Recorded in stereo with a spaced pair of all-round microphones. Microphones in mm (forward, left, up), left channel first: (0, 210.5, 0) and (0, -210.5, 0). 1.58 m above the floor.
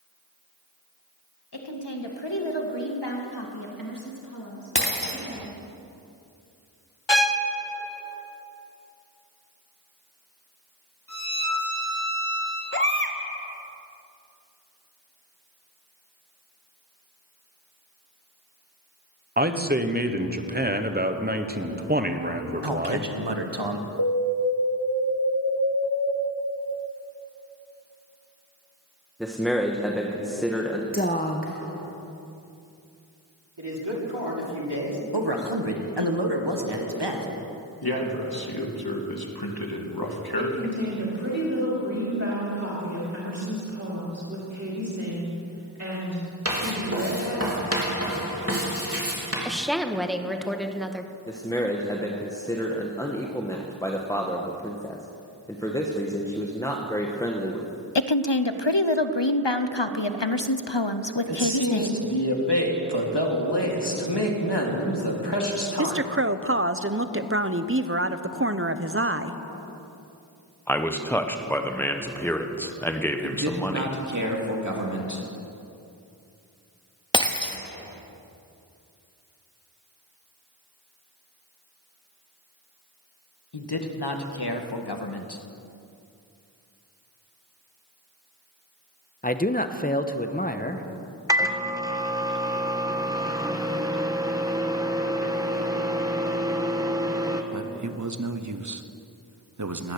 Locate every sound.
1.5 s a woman speaking: 65° left (ahead or behind), 1.8 m; by 5.6 s 30° left (ahead or behind), 3.5 m
4.8 s breaking glass: 30° left (ahead or behind), 2.5 m
7.1 s a violin: 85° left, 1.2 m
11.1 s a violin: 50° left (ahead or behind), 3.5 m
12.7 s a baby crying: 25° left (ahead or behind), 1.0 m
19.4 s a man speaking: 20° right (ahead or behind), 0.9 m
22.6 s a man speaking: 75° right (ahead or behind), 1.3 m
24.0 s an alarm: 70° right (ahead or behind), 1.7 m
29.2 s a man speaking: centre (ahead or behind), 1.0 m
30.9 s a woman speaking: 20° left (ahead or behind), 0.8 m
33.6 s a man speaking: 70° right (ahead or behind), 3.5 m
35.1 s a man speaking: 70° right (ahead or behind), 1.5 m
37.8 s a man speaking: 60° left (ahead or behind), 1.8 m
40.4 s a woman speaking: 35° right (ahead or behind), 3 m
46.5 s writing: 35° right (ahead or behind), 2.5 m
49.5 s a woman speaking: centre (ahead or behind), 0.9 m
51.3 s a man speaking: 10° left (ahead or behind), 1.0 m
58.0 s a woman speaking: 80° left, 0.7 m
61.3 s a man speaking: 70° left (ahead or behind), 2 m
65.8 s a woman speaking: 30° right (ahead or behind), 0.6 m
70.7 s a man speaking: 5° left (ahead or behind), 0.9 m
73.2 s a man speaking: 40° right (ahead or behind), 2 m
77.1 s breaking glass: 10° left (ahead or behind), 0.9 m
83.5 s a man speaking: 65° left (ahead or behind), 1.3 m
89.2 s a man speaking: 20° left (ahead or behind), 0.7 m
91.3 s a microwave: 10° right (ahead or behind), 0.8 m
97.5 s a man speaking: 45° right (ahead or behind), 0.8 m